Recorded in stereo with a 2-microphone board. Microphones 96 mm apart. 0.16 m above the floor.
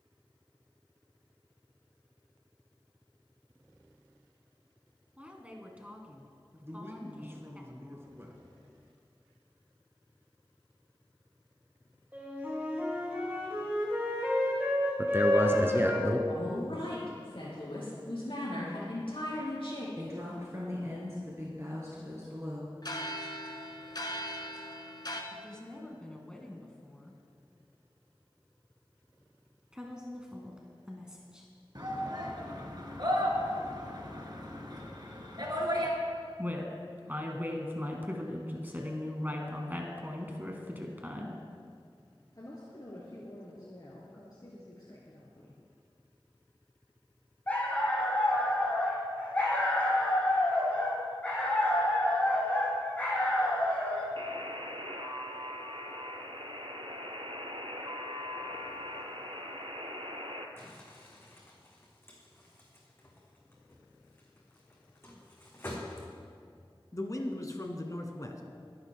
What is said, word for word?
While they were talking, the wind was from the northwest. But there was as yet little. "All right," said Louis, whose manner had entirely changed. They dropped from the ends of the big boughs to those below. There's never been a wedding before. Troubles in the fold, a message. Well, I waive my privilege of setting you right on that point for a fitter time. I must put on a few ornaments now. Our seat is expected of me. The wind was from the northwest.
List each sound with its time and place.
5.2 s a woman speaking: 15° right (ahead or behind), 1.6 m
6.6 s a man speaking: 25° right (ahead or behind), 2 m
12.1 s a flute: 15° right (ahead or behind), 5.5 m
15.0 s a man speaking: 25° right (ahead or behind), 1.6 m
16.3 s a woman speaking: 75° left (ahead or behind), 6 m
20.0 s a woman speaking: 30° right (ahead or behind), 2.5 m
22.8 s a bell: 45° left (ahead or behind), 1.3 m
25.3 s a woman speaking: 10° left (ahead or behind), 1.8 m
29.7 s a woman speaking: 10° right (ahead or behind), 1.1 m
31.8 s a shout: 50° right (ahead or behind), 2.5 m
36.4 s a woman speaking: 20° right (ahead or behind), 1.3 m
42.4 s a woman speaking: 45° left (ahead or behind), 2.5 m
47.5 s a dog barking: 15° left (ahead or behind), 2.5 m
54.2 s a buzzer: 75° right (ahead or behind), 1.3 m
60.6 s crumpling: 25° left (ahead or behind), 3 m
66.9 s a man speaking: 40° left (ahead or behind), 1.5 m